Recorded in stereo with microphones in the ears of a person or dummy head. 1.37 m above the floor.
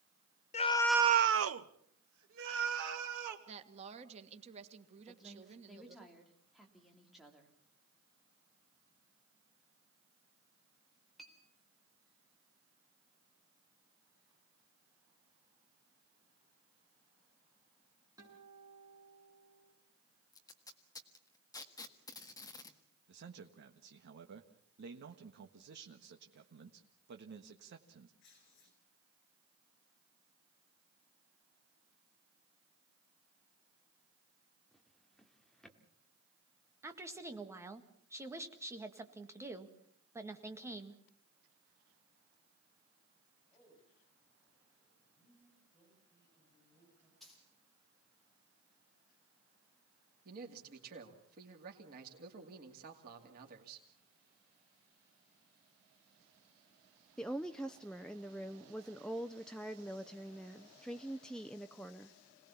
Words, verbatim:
No! No! That large and interesting brood of children. They retired, happy in each other. The center of gravity, however, lay not in composition of such a government, but in its acceptance. After sitting a while, she wished she had something to do, but nothing came. You knew this to be true, for you have recognized overweening self-love in others. The only customer in the room was an old, retired military man, drinking tea in a corner.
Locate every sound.
0.5 s a scream: 35° left (ahead or behind), 0.9 m; by 3.4 s 70° right (ahead or behind), 3.5 m
3.5 s a woman speaking: 35° right (ahead or behind), 1.8 m
5.1 s a woman speaking: centre (ahead or behind), 3 m
11.2 s a clink: centre (ahead or behind), 3.5 m
18.2 s a guitar: 20° right (ahead or behind), 6.5 m
20.3 s tape being pulled: 20° left (ahead or behind), 1.6 m
23.1 s a man speaking: 65° right (ahead or behind), 1.5 m
28.2 s tearing paper: 65° left (ahead or behind), 8 m
34.7 s a drawer: centre (ahead or behind), 1.7 m
36.8 s a woman speaking: 15° right (ahead or behind), 1.8 m
43.5 s a man speaking: 15° left (ahead or behind), 8 m
47.2 s a dropped coin: centre (ahead or behind), 5 m
50.2 s a man speaking: 50° right (ahead or behind), 2.5 m
57.2 s a woman speaking: centre (ahead or behind), 0.5 m